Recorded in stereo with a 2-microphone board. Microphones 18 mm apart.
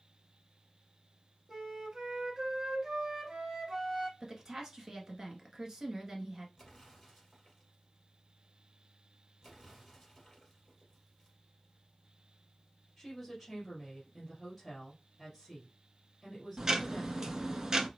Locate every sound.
1.5 s a flute: 30° right (ahead or behind), 1.6 m
4.2 s a woman speaking: 30° right (ahead or behind), 1.4 m
6.6 s an explosion: 25° left (ahead or behind), 3 m
13.0 s a woman speaking: 10° left (ahead or behind), 1.9 m
16.6 s ticking: 30° right (ahead or behind), 0.7 m